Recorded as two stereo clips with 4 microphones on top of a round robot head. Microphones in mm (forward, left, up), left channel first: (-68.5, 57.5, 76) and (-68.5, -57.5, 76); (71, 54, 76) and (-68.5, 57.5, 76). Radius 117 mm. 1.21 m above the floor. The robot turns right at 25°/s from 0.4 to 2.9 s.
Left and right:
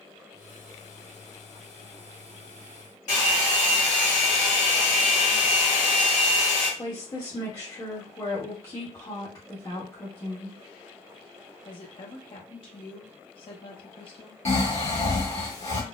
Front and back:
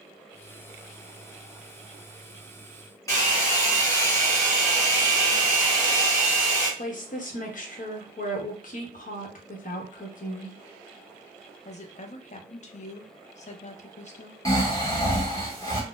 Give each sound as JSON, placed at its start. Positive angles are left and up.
{"t": 3.1, "sound": "a hair dryer", "azimuth_deg": 65, "distance_m": 1.3}
{"t": 6.8, "sound": "a woman speaking", "azimuth_deg": 25, "distance_m": 1.0}
{"t": 11.7, "sound": "a woman speaking", "azimuth_deg": 40, "distance_m": 0.6}
{"t": 14.4, "sound": "snoring", "azimuth_deg": 65, "distance_m": 1.4}